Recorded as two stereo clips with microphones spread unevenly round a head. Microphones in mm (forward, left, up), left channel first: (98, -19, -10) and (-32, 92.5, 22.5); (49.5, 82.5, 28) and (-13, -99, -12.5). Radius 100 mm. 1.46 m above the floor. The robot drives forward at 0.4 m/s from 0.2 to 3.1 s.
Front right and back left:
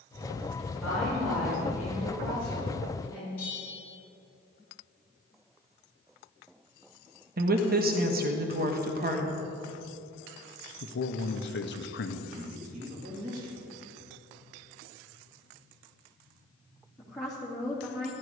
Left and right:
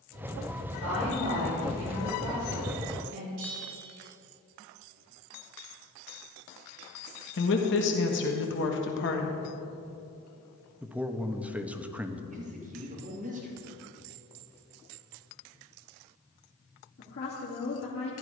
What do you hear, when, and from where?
0.8 s a woman speaking: 130° right, 5 m; by 3.3 s 140° right, 5.5 m
3.4 s a bell: 125° right, 5.5 m
7.4 s a woman speaking: 105° left, 1.5 m
10.8 s a man speaking: 30° right, 1.0 m
12.3 s a man speaking: 165° right, 3 m
17.0 s a woman speaking: 45° left, 2.5 m